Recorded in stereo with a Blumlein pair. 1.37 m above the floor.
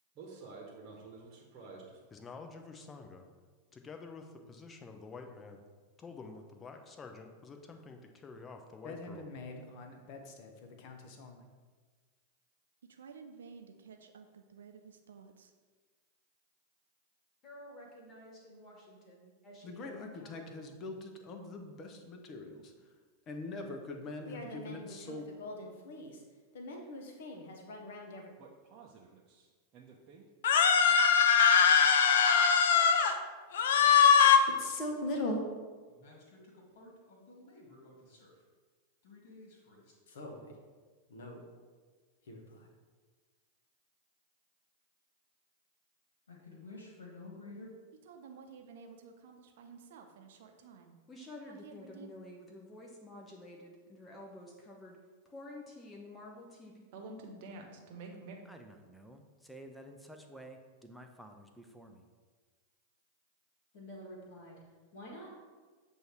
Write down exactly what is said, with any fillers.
Both sides were not a little surprised. His knowledge of Usanga, together with the position of the white man, told him that the black sergeant was attempting to carry off the white girl. Bed had been made on a bedstead for the Countess only. He tried in vain to catch up the thread of his thoughts. Carol recognized in Washington as she... The great architect has built it of the best materials, and never could man have given it so... the Golden Fleece, the men whose fame has run round every... What positiveness and the fate... It's so little. The master took a part of the labor of the serf. Three days for instance. Thoroughly. No, he replied. I could wish for no greater. He told them what he had been able to accomplish by himself in a short time. We shuddered to think of Millie with her voice modulated and her elbows covered, pouring tea in the marble teepee. Tell them to dance, to make merry. I do not know, save that in such way did my fathers before me. The miller replied, why not?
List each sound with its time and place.
0.1 s a man speaking: 35° right, 1.1 m
2.1 s a man speaking: 20° left, 0.7 m
8.8 s a man speaking: 45° left, 0.9 m
12.8 s a woman speaking: 65° right, 0.6 m
17.4 s a woman speaking: 30° left, 1.6 m
19.6 s a man speaking: 30° left, 0.8 m
24.2 s a woman speaking: 55° left, 1.1 m
28.4 s a man speaking: 35° right, 0.7 m
30.4 s a scream: 60° left, 0.6 m
34.5 s a woman speaking: 40° left, 1.1 m
35.9 s a man speaking: 50° left, 2 m
40.1 s a man speaking: 60° left, 1.1 m
46.3 s a woman speaking: 70° left, 1.4 m
47.9 s a woman speaking: 55° right, 0.7 m
51.1 s a woman speaking: 15° left, 0.7 m
56.9 s a woman speaking: 50° right, 1.0 m
58.5 s a man speaking: straight ahead, 0.6 m
63.7 s a woman speaking: 55° left, 1.4 m